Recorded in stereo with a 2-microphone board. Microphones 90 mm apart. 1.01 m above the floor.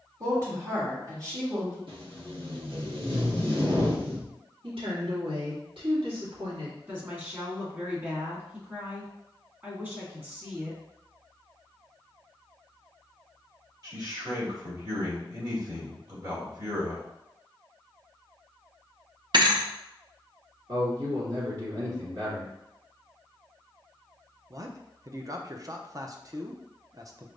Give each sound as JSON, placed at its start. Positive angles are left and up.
{"t": 0.2, "sound": "a woman speaking", "side_deg": -45, "distance_m": 1.7}
{"t": 1.9, "sound": "tape being pulled", "side_deg": -80, "distance_m": 1.4}
{"t": 4.6, "sound": "a woman speaking", "side_deg": -75, "distance_m": 2.0}
{"t": 6.9, "sound": "a woman speaking", "side_deg": -25, "distance_m": 1.8}
{"t": 13.8, "sound": "a man speaking", "side_deg": -45, "distance_m": 2.0}
{"t": 19.3, "sound": "a thud", "side_deg": -55, "distance_m": 0.6}
{"t": 20.7, "sound": "a man speaking", "side_deg": -70, "distance_m": 2.5}
{"t": 24.5, "sound": "a man speaking", "side_deg": -40, "distance_m": 0.6}